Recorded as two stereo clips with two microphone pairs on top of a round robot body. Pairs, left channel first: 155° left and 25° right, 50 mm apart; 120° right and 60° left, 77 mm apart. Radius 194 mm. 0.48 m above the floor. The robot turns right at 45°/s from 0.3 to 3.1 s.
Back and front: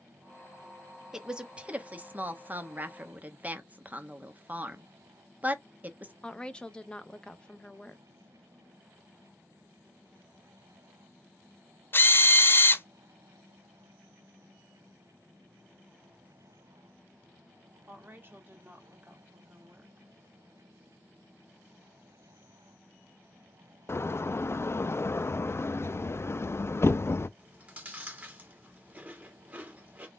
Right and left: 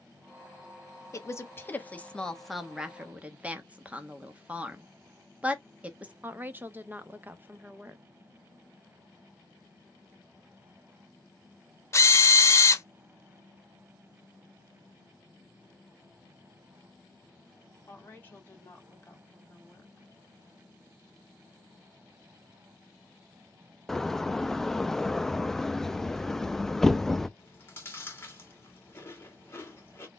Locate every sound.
1.1 s a woman speaking: 85° right, 1.2 m; by 6.1 s straight ahead, 1.2 m
6.2 s a woman speaking: 85° left, 1.0 m
11.9 s a drill: 160° right, 0.9 m
17.9 s a woman speaking: 55° right, 2 m
23.9 s a door slam: 155° left, 0.5 m
27.4 s chewing: 60° right, 1.8 m